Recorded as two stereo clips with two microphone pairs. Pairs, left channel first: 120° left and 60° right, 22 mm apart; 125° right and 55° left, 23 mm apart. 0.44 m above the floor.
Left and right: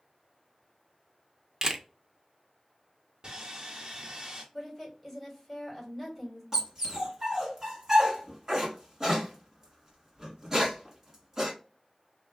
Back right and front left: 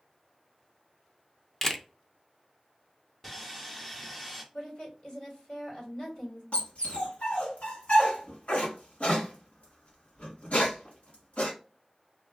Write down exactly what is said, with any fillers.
What if it is an affair of nothing?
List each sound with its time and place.
1.6 s a camera shutter: 70° right, 0.5 m
3.2 s sawing: 55° right, 1.0 m
4.5 s a woman speaking: 145° right, 1.7 m
6.5 s a dog barking: 120° right, 1.1 m